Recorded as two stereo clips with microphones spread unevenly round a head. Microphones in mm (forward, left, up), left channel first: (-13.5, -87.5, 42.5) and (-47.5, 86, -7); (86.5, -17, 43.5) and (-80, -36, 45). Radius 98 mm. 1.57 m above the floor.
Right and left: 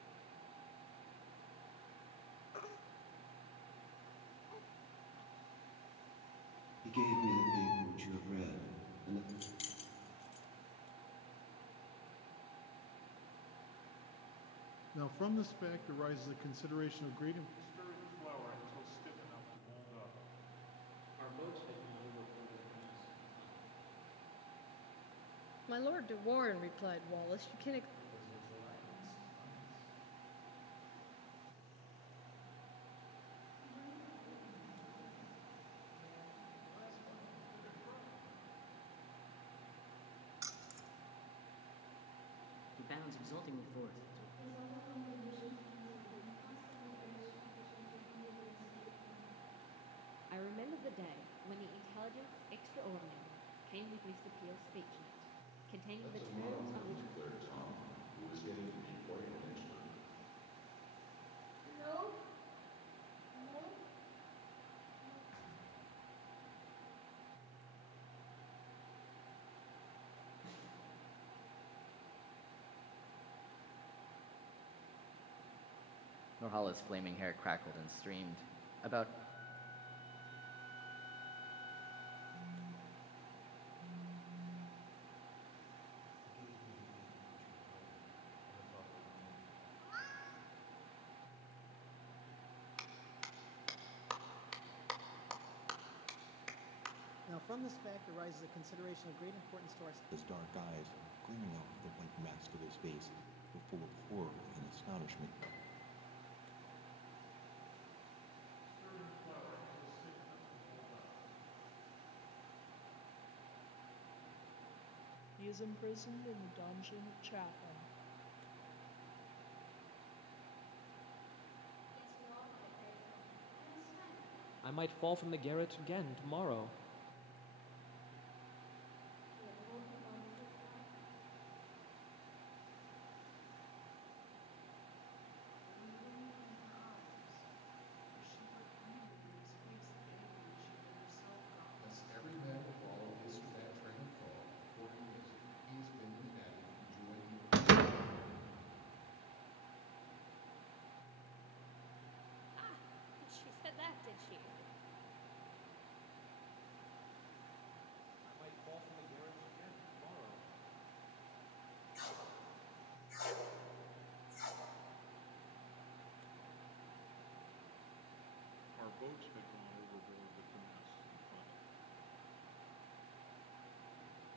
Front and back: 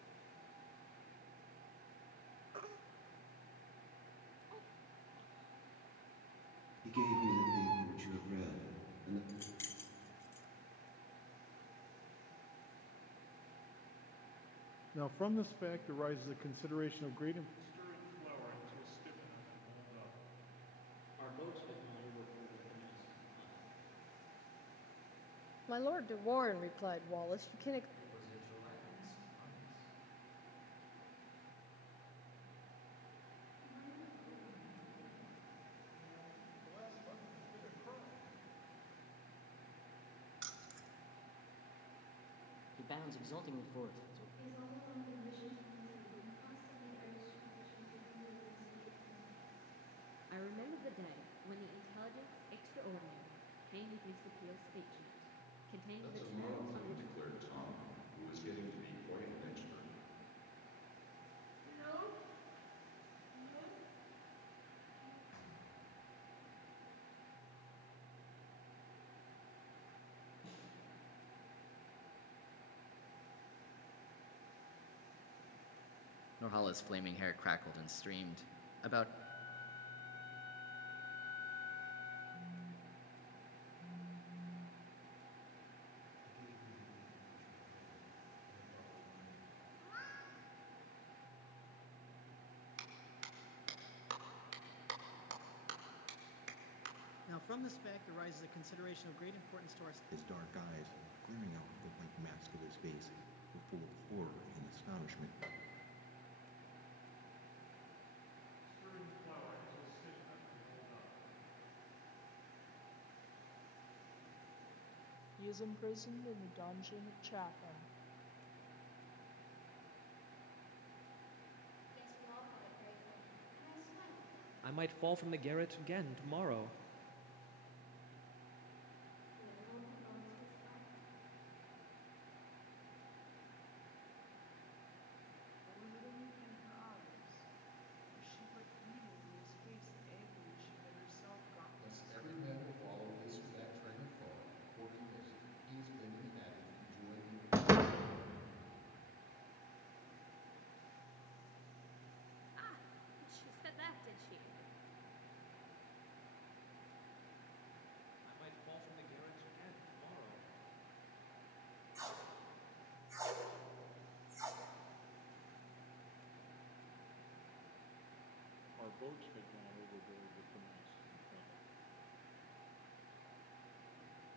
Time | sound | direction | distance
2.5 | a baby crying | 120° right | 0.6 m
6.8 | a man speaking | 150° left | 3 m
9.3 | keys jangling | 65° right | 0.6 m
14.9 | a man speaking | 70° right | 0.6 m
17.6 | a man speaking | 150° right | 4 m
21.2 | a man speaking | 55° left | 4.5 m
25.7 | a woman speaking | 65° right | 0.6 m
28.0 | a man speaking | 25° left | 7 m
33.6 | a woman speaking | 5° left | 8 m
36.6 | a man speaking | 65° right | 6.5 m
40.4 | keys jangling | straight behind | 1.1 m
42.8 | a man speaking | 55° right | 1.9 m
44.4 | a woman speaking | 40° left | 9 m
50.3 | a woman speaking | 155° left | 0.9 m
56.0 | a man speaking | 10° right | 6.5 m
61.7 | a child speaking | 175° left | 1.3 m
65.3 | knocking | 35° right | 8.5 m
70.4 | a snare drum | 65° left | 7.5 m
76.4 | a man speaking | 15° left | 0.7 m
79.2 | a flute | 15° right | 9 m
82.3 | a phone buzzing | 90° left | 0.6 m
86.2 | a man speaking | 155° right | 6.5 m
89.8 | a cat meowing | 85° left | 2.5 m
92.8 | a clap | 165° right | 2.5 m
97.3 | a man speaking | 25° left | 0.7 m
100.1 | a man speaking | 160° left | 1.5 m
105.4 | a piano | 90° right | 2.5 m
108.7 | a man speaking | 20° right | 7 m
115.4 | a woman speaking | 55° right | 0.6 m
121.9 | a woman speaking | 35° right | 7 m
124.6 | a man speaking | 145° right | 0.6 m
129.4 | a woman speaking | 15° left | 5.5 m
135.7 | a woman speaking | 75° right | 3.5 m
141.8 | a man speaking | 120° right | 6 m
147.5 | a door slam | 115° left | 1.0 m
152.6 | a woman speaking | 160° left | 1.3 m
158.2 | a man speaking | 25° left | 2.5 m
161.9 | tape being pulled | 100° right | 5.5 m
168.8 | a man speaking | 125° left | 1.1 m